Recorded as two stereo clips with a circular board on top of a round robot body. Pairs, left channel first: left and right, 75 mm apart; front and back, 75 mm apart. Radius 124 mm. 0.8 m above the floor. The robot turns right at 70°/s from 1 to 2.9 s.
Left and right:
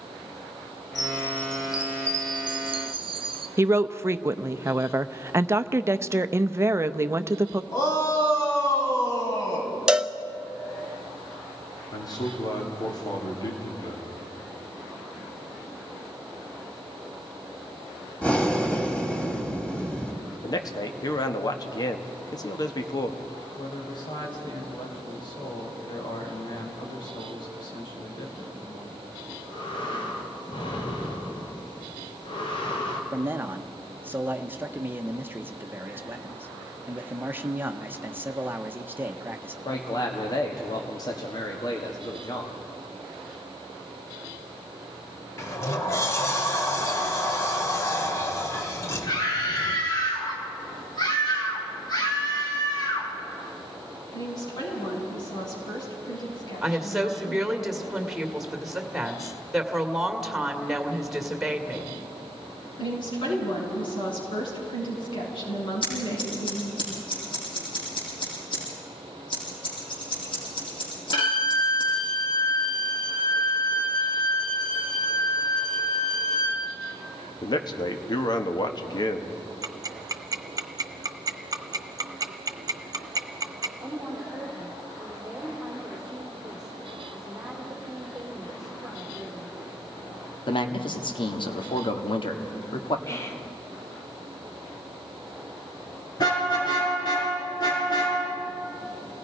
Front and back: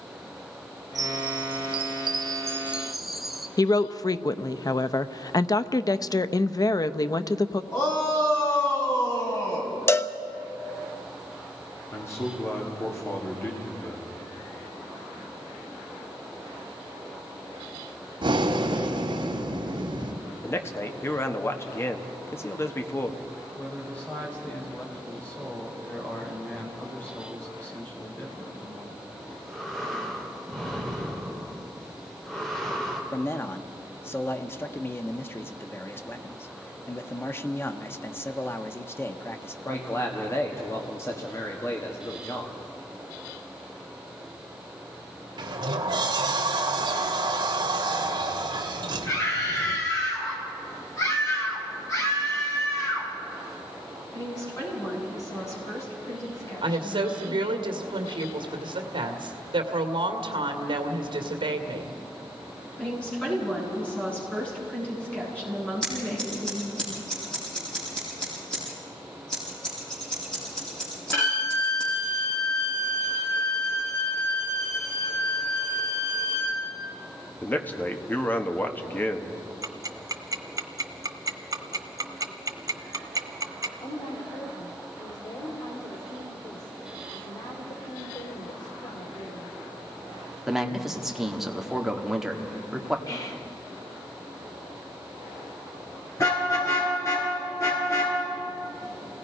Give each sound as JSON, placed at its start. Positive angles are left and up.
{"t": 0.9, "sound": "a chime", "azimuth_deg": 135, "distance_m": 0.8}
{"t": 3.6, "sound": "a woman speaking", "azimuth_deg": -35, "distance_m": 0.7}
{"t": 7.7, "sound": "a shout", "azimuth_deg": 45, "distance_m": 7.0}
{"t": 9.9, "sound": "a cowbell", "azimuth_deg": -20, "distance_m": 1.1}
{"t": 11.9, "sound": "a man speaking", "azimuth_deg": 55, "distance_m": 3.0}
{"t": 18.2, "sound": "breathing", "azimuth_deg": 165, "distance_m": 2.5}
{"t": 20.4, "sound": "a man speaking", "azimuth_deg": 55, "distance_m": 1.4}
{"t": 23.6, "sound": "a man speaking", "azimuth_deg": 70, "distance_m": 5.0}
{"t": 29.2, "sound": "breathing", "azimuth_deg": 85, "distance_m": 3.0}
{"t": 33.1, "sound": "a man speaking", "azimuth_deg": -40, "distance_m": 1.2}
{"t": 39.6, "sound": "a man speaking", "azimuth_deg": 55, "distance_m": 1.6}
{"t": 45.4, "sound": "a sliding door", "azimuth_deg": 145, "distance_m": 1.3}
{"t": 49.1, "sound": "a scream", "azimuth_deg": 55, "distance_m": 4.5}
{"t": 54.1, "sound": "a woman speaking", "azimuth_deg": 55, "distance_m": 8.5}
{"t": 56.6, "sound": "a woman speaking", "azimuth_deg": -175, "distance_m": 2.0}
{"t": 62.8, "sound": "a woman speaking", "azimuth_deg": 75, "distance_m": 8.5}
{"t": 65.8, "sound": "scissors", "azimuth_deg": 85, "distance_m": 6.5}
{"t": 71.1, "sound": "a violin", "azimuth_deg": 65, "distance_m": 4.5}
{"t": 77.4, "sound": "a man speaking", "azimuth_deg": 65, "distance_m": 1.5}
{"t": 79.6, "sound": "ticking", "azimuth_deg": -135, "distance_m": 1.2}
{"t": 83.8, "sound": "a woman speaking", "azimuth_deg": -10, "distance_m": 3.0}
{"t": 90.5, "sound": "a man speaking", "azimuth_deg": 95, "distance_m": 1.7}
{"t": 93.1, "sound": "whispering", "azimuth_deg": 40, "distance_m": 2.0}
{"t": 96.2, "sound": "a car horn", "azimuth_deg": 55, "distance_m": 7.5}